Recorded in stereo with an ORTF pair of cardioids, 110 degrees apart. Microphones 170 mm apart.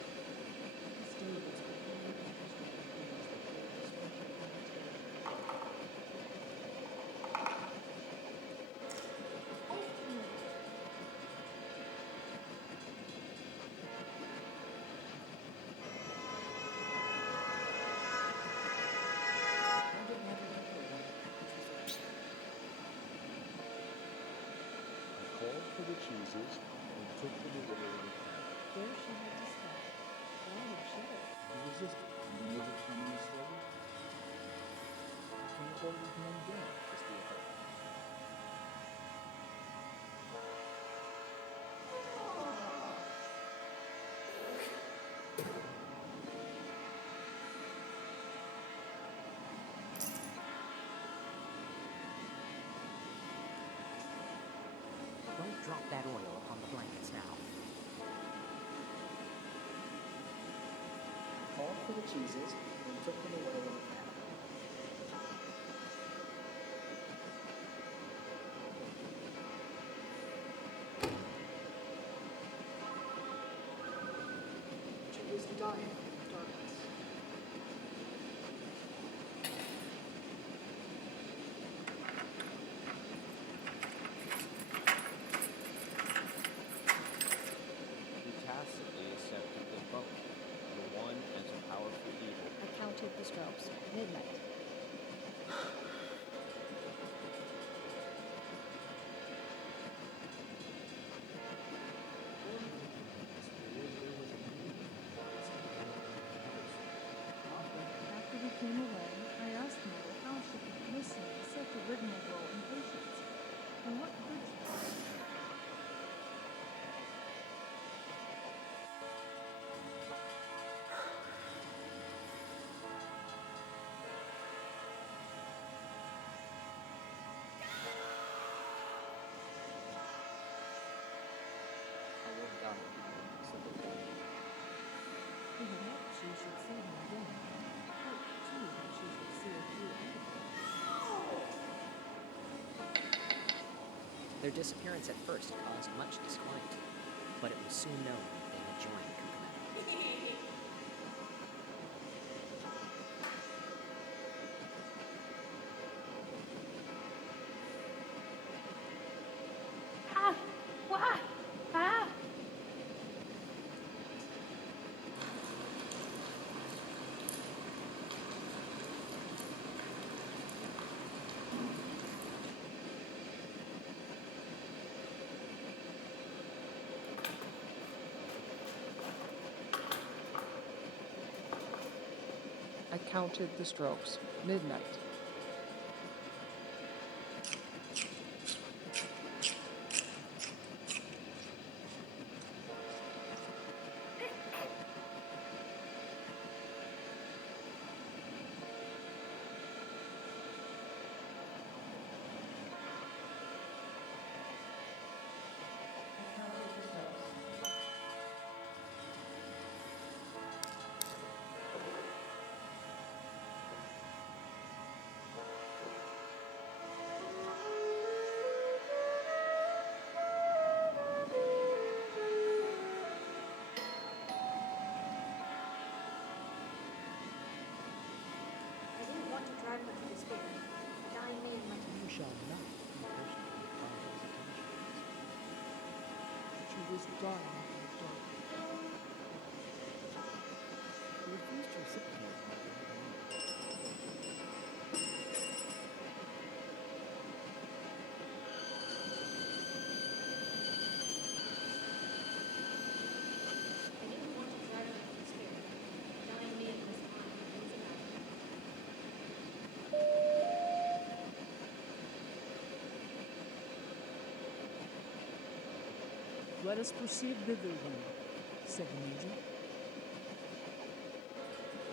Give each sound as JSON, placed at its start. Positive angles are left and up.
{"t": 0.9, "sound": "a woman speaking", "azimuth_deg": -55, "distance_m": 2.5}
{"t": 5.2, "sound": "a running tap", "azimuth_deg": -15, "distance_m": 8.5}
{"t": 9.7, "sound": "a child speaking", "azimuth_deg": -25, "distance_m": 1.9}
{"t": 15.8, "sound": "a car horn", "azimuth_deg": 15, "distance_m": 4.5}
{"t": 19.9, "sound": "a man speaking", "azimuth_deg": 60, "distance_m": 3.0}
{"t": 21.9, "sound": "a clunk", "azimuth_deg": 5, "distance_m": 2.5}
{"t": 25.1, "sound": "a man speaking", "azimuth_deg": 35, "distance_m": 1.3}
{"t": 28.8, "sound": "a woman speaking", "azimuth_deg": 35, "distance_m": 2.0}
{"t": 31.4, "sound": "a man speaking", "azimuth_deg": -25, "distance_m": 2.0}
{"t": 35.4, "sound": "a man speaking", "azimuth_deg": -25, "distance_m": 1.4}
{"t": 41.9, "sound": "a squeak", "azimuth_deg": 0, "distance_m": 2.0}
{"t": 44.3, "sound": "throat clearing", "azimuth_deg": 65, "distance_m": 7.5}
{"t": 50.0, "sound": "a dropped coin", "azimuth_deg": -25, "distance_m": 4.5}
{"t": 55.4, "sound": "a man speaking", "azimuth_deg": -15, "distance_m": 0.6}
{"t": 61.4, "sound": "a man speaking", "azimuth_deg": -25, "distance_m": 3.0}
{"t": 71.0, "sound": "a door slam", "azimuth_deg": 0, "distance_m": 4.0}
{"t": 72.8, "sound": "a ringtone", "azimuth_deg": -65, "distance_m": 1.5}
{"t": 75.1, "sound": "a woman speaking", "azimuth_deg": 5, "distance_m": 6.0}
{"t": 79.4, "sound": "cutlery clinking", "azimuth_deg": 65, "distance_m": 6.0}
{"t": 81.9, "sound": "keys jangling", "azimuth_deg": -55, "distance_m": 1.2}
{"t": 88.2, "sound": "a man speaking", "azimuth_deg": 30, "distance_m": 0.5}
{"t": 92.6, "sound": "a woman speaking", "azimuth_deg": 35, "distance_m": 0.7}
{"t": 95.5, "sound": "breathing", "azimuth_deg": -5, "distance_m": 5.5}
{"t": 102.4, "sound": "a man speaking", "azimuth_deg": 40, "distance_m": 5.5}
{"t": 108.1, "sound": "a woman speaking", "azimuth_deg": 15, "distance_m": 1.9}
{"t": 114.7, "sound": "a gunshot", "azimuth_deg": -30, "distance_m": 4.0}
{"t": 120.9, "sound": "breathing", "azimuth_deg": -15, "distance_m": 6.5}
{"t": 127.6, "sound": "a shout", "azimuth_deg": -55, "distance_m": 4.0}
{"t": 132.2, "sound": "a man speaking", "azimuth_deg": -35, "distance_m": 2.5}
{"t": 135.6, "sound": "a woman speaking", "azimuth_deg": 35, "distance_m": 2.0}
{"t": 140.3, "sound": "a shout", "azimuth_deg": 35, "distance_m": 6.5}
{"t": 142.9, "sound": "tapping", "azimuth_deg": -30, "distance_m": 0.8}
{"t": 144.4, "sound": "a man speaking", "azimuth_deg": -60, "distance_m": 0.6}
{"t": 149.8, "sound": "a giggle", "azimuth_deg": 20, "distance_m": 3.5}
{"t": 153.2, "sound": "a clap", "azimuth_deg": 25, "distance_m": 3.0}
{"t": 160.1, "sound": "a scream", "azimuth_deg": 5, "distance_m": 1.2}
{"t": 165.2, "sound": "frying", "azimuth_deg": -30, "distance_m": 7.0}
{"t": 171.5, "sound": "a splash", "azimuth_deg": -55, "distance_m": 7.0}
{"t": 177.2, "sound": "scissors", "azimuth_deg": 35, "distance_m": 3.5}
{"t": 182.9, "sound": "a woman speaking", "azimuth_deg": -25, "distance_m": 0.6}
{"t": 187.4, "sound": "chewing", "azimuth_deg": -50, "distance_m": 1.9}
{"t": 194.2, "sound": "a sneeze", "azimuth_deg": 10, "distance_m": 1.1}
{"t": 206.2, "sound": "a woman speaking", "azimuth_deg": 55, "distance_m": 7.0}
{"t": 207.6, "sound": "a clink", "azimuth_deg": -50, "distance_m": 1.4}
{"t": 210.6, "sound": "a drawer", "azimuth_deg": 25, "distance_m": 4.0}
{"t": 216.8, "sound": "a flute", "azimuth_deg": -20, "distance_m": 3.5}
{"t": 223.8, "sound": "a doorbell", "azimuth_deg": -55, "distance_m": 4.0}
{"t": 229.0, "sound": "a woman speaking", "azimuth_deg": 15, "distance_m": 5.0}
{"t": 231.9, "sound": "a man speaking", "azimuth_deg": -50, "distance_m": 0.7}
{"t": 236.7, "sound": "a woman speaking", "azimuth_deg": 40, "distance_m": 1.9}
{"t": 238.4, "sound": "a violin", "azimuth_deg": 5, "distance_m": 8.5}
{"t": 241.2, "sound": "a man speaking", "azimuth_deg": -40, "distance_m": 1.0}
{"t": 243.3, "sound": "a bell", "azimuth_deg": 45, "distance_m": 4.5}
{"t": 248.4, "sound": "a violin", "azimuth_deg": 40, "distance_m": 0.8}
{"t": 254.0, "sound": "a woman speaking", "azimuth_deg": -45, "distance_m": 6.5}
{"t": 259.9, "sound": "a siren", "azimuth_deg": -45, "distance_m": 4.0}
{"t": 266.6, "sound": "a woman speaking", "azimuth_deg": 15, "distance_m": 0.6}